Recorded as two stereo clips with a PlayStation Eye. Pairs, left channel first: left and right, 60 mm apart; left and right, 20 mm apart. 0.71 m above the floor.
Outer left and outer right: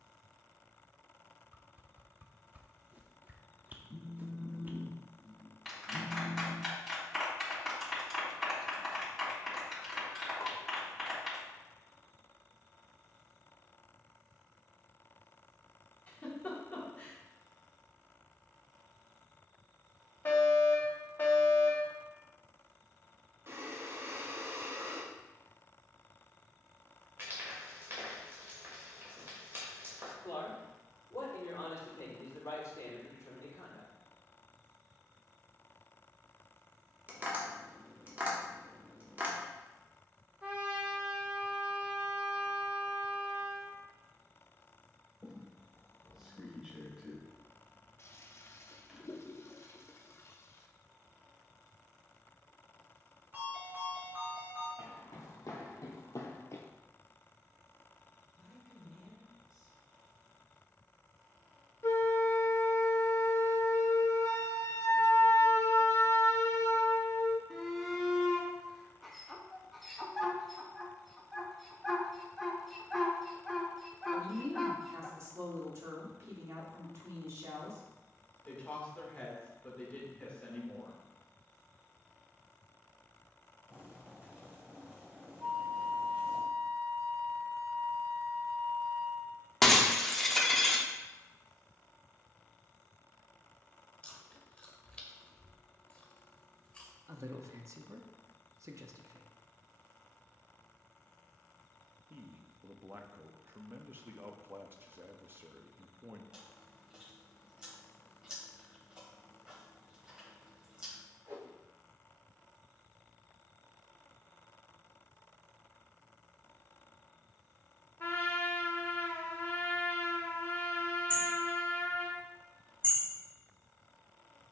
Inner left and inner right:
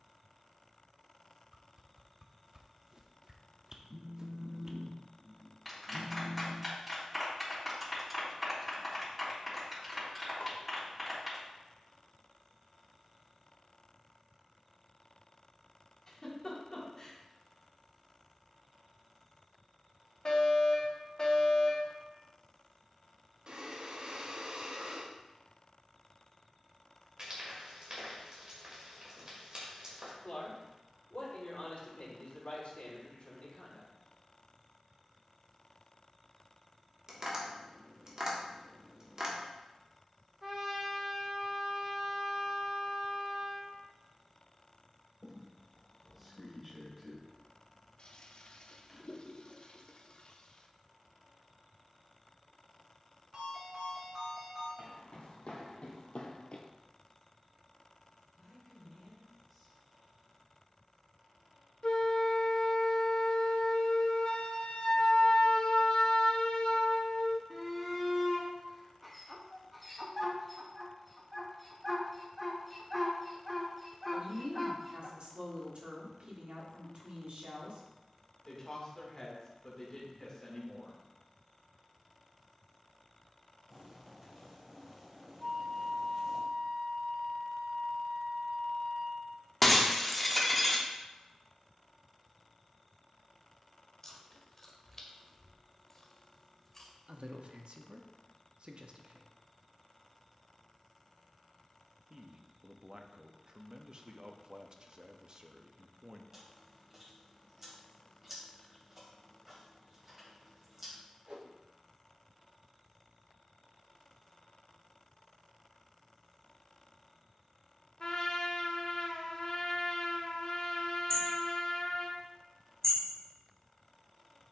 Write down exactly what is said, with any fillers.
Clark, what, in your honest opinion, is the right standard for determining conduct? Squeaky chair, too. My commandments. What do you mean? Asked the slow little turtle, peeping out from between his shells. They tossed their heads, but they didn't hiss any more. A little fancy work? Suggested Hay. He, the blackcoat, tremendously outclassed his adversary in point.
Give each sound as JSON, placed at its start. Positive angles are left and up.
{"t": 1.5, "sound": "a whoosh", "side_deg": -30, "distance_m": 0.6}
{"t": 3.9, "sound": "a phone buzzing", "side_deg": -5, "distance_m": 0.5}
{"t": 5.7, "sound": "a clap", "side_deg": 0, "distance_m": 3.5}
{"t": 10.4, "sound": "a pop", "side_deg": 70, "distance_m": 0.9}
{"t": 16.1, "sound": "a giggle", "side_deg": 25, "distance_m": 1.8}
{"t": 20.2, "sound": "a fire alarm", "side_deg": 35, "distance_m": 2.5}
{"t": 23.5, "sound": "breathing", "side_deg": -45, "distance_m": 0.8}
{"t": 27.2, "sound": "frying", "side_deg": -45, "distance_m": 2.5}
{"t": 30.2, "sound": "a man speaking", "side_deg": 65, "distance_m": 3.0}
{"t": 37.1, "sound": "tapping", "side_deg": -35, "distance_m": 1.6}
{"t": 40.4, "sound": "a trumpet", "side_deg": -20, "distance_m": 1.1}
{"t": 45.2, "sound": "a squeak", "side_deg": -10, "distance_m": 1.9}
{"t": 48.0, "sound": "a toilet flushing", "side_deg": 50, "distance_m": 0.6}
{"t": 53.3, "sound": "a ringtone", "side_deg": -35, "distance_m": 3.5}
{"t": 54.8, "sound": "footsteps", "side_deg": 70, "distance_m": 2.5}
{"t": 58.4, "sound": "a woman speaking", "side_deg": 10, "distance_m": 3.5}
{"t": 61.8, "sound": "a flute", "side_deg": 45, "distance_m": 0.6}
{"t": 67.5, "sound": "a shout", "side_deg": 0, "distance_m": 0.7}
{"t": 74.1, "sound": "a woman speaking", "side_deg": -60, "distance_m": 2.0}
{"t": 78.5, "sound": "a woman speaking", "side_deg": 25, "distance_m": 2.0}
{"t": 83.7, "sound": "boiling", "side_deg": -25, "distance_m": 2.0}
{"t": 85.4, "sound": "a flute", "side_deg": -55, "distance_m": 3.0}
{"t": 89.6, "sound": "breaking glass", "side_deg": 5, "distance_m": 0.8}
{"t": 94.0, "sound": "chewing", "side_deg": 20, "distance_m": 1.1}
{"t": 97.1, "sound": "a man speaking", "side_deg": -55, "distance_m": 0.7}
{"t": 102.1, "sound": "a man speaking", "side_deg": -40, "distance_m": 0.6}
{"t": 106.3, "sound": "chewing", "side_deg": -10, "distance_m": 2.5}
{"t": 111.3, "sound": "a whoosh", "side_deg": -60, "distance_m": 2.0}
{"t": 118.0, "sound": "a trumpet", "side_deg": 35, "distance_m": 0.9}
{"t": 121.1, "sound": "hammering", "side_deg": 20, "distance_m": 2.5}